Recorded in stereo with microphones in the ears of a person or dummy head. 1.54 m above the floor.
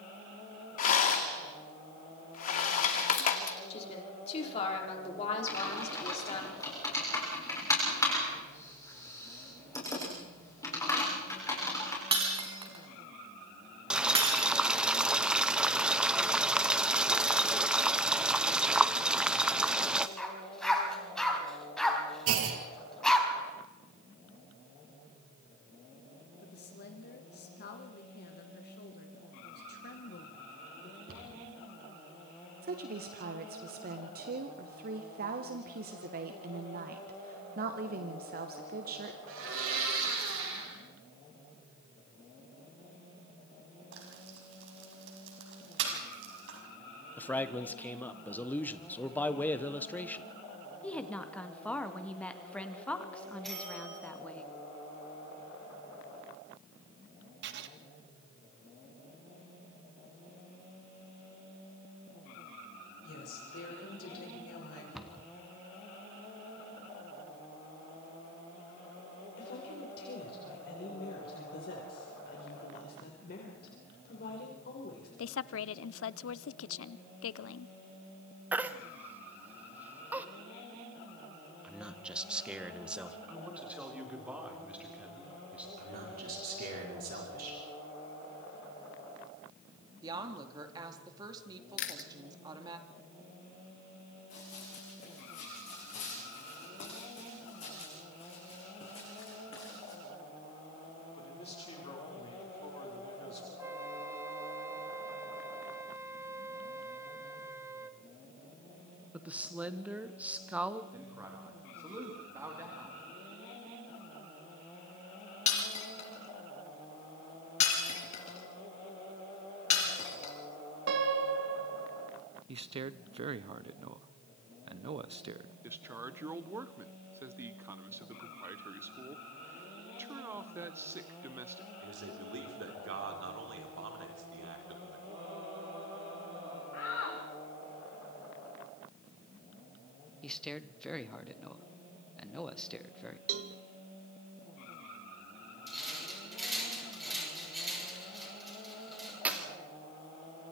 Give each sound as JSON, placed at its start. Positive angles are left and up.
{"t": 0.8, "sound": "a rattle", "side_deg": 50, "distance_m": 2.0}
{"t": 3.7, "sound": "a woman speaking", "side_deg": 35, "distance_m": 4.5}
{"t": 5.5, "sound": "typing on a keyboard", "side_deg": 20, "distance_m": 6.5}
{"t": 12.1, "sound": "breaking glass", "side_deg": -30, "distance_m": 4.5}
{"t": 13.9, "sound": "boiling", "side_deg": -5, "distance_m": 0.7}
{"t": 20.2, "sound": "a dog barking", "side_deg": 0, "distance_m": 4.0}
{"t": 22.3, "sound": "a clunk", "side_deg": -85, "distance_m": 1.9}
{"t": 26.4, "sound": "a woman speaking", "side_deg": 60, "distance_m": 1.9}
{"t": 31.1, "sound": "a cupboard door", "side_deg": -55, "distance_m": 6.5}
{"t": 32.6, "sound": "a woman speaking", "side_deg": -50, "distance_m": 1.5}
{"t": 39.3, "sound": "a blender", "side_deg": -85, "distance_m": 5.5}
{"t": 43.9, "sound": "frying", "side_deg": -75, "distance_m": 5.5}
{"t": 47.2, "sound": "a man speaking", "side_deg": 10, "distance_m": 1.1}
{"t": 50.8, "sound": "a woman speaking", "side_deg": 10, "distance_m": 1.7}
{"t": 53.4, "sound": "a bell", "side_deg": 0, "distance_m": 9.0}
{"t": 57.4, "sound": "writing", "side_deg": -70, "distance_m": 1.4}
{"t": 63.0, "sound": "a woman speaking", "side_deg": 85, "distance_m": 6.0}
{"t": 64.9, "sound": "a cupboard door", "side_deg": 0, "distance_m": 1.3}
{"t": 69.4, "sound": "a woman speaking", "side_deg": 60, "distance_m": 4.5}
{"t": 75.2, "sound": "a woman speaking", "side_deg": 80, "distance_m": 0.6}
{"t": 78.5, "sound": "a baby crying", "side_deg": -10, "distance_m": 1.0}
{"t": 81.6, "sound": "a man speaking", "side_deg": -5, "distance_m": 1.7}
{"t": 83.3, "sound": "a man speaking", "side_deg": -5, "distance_m": 3.5}
{"t": 85.8, "sound": "a man speaking", "side_deg": -50, "distance_m": 5.0}
{"t": 90.0, "sound": "a woman speaking", "side_deg": -25, "distance_m": 2.5}
{"t": 91.8, "sound": "chewing", "side_deg": 50, "distance_m": 1.0}
{"t": 94.3, "sound": "running footsteps", "side_deg": 50, "distance_m": 8.0}
{"t": 101.1, "sound": "a man speaking", "side_deg": 35, "distance_m": 4.5}
{"t": 103.6, "sound": "a flute", "side_deg": -15, "distance_m": 1.0}
{"t": 109.1, "sound": "a woman speaking", "side_deg": -5, "distance_m": 1.0}
{"t": 110.9, "sound": "a man speaking", "side_deg": -15, "distance_m": 3.5}
{"t": 115.5, "sound": "breaking glass", "side_deg": 40, "distance_m": 5.0}
{"t": 120.9, "sound": "a piano", "side_deg": -70, "distance_m": 1.3}
{"t": 122.5, "sound": "a man speaking", "side_deg": -30, "distance_m": 0.6}
{"t": 125.6, "sound": "a man speaking", "side_deg": -15, "distance_m": 0.6}
{"t": 131.8, "sound": "a man speaking", "side_deg": -80, "distance_m": 3.5}
{"t": 135.1, "sound": "singing", "side_deg": -35, "distance_m": 8.5}
{"t": 136.7, "sound": "a shout", "side_deg": 75, "distance_m": 2.5}
{"t": 140.2, "sound": "a man speaking", "side_deg": 5, "distance_m": 0.9}
{"t": 143.3, "sound": "a cowbell", "side_deg": -70, "distance_m": 0.7}
{"t": 145.7, "sound": "a rattle", "side_deg": 0, "distance_m": 7.0}
{"t": 149.2, "sound": "a clap", "side_deg": -10, "distance_m": 3.0}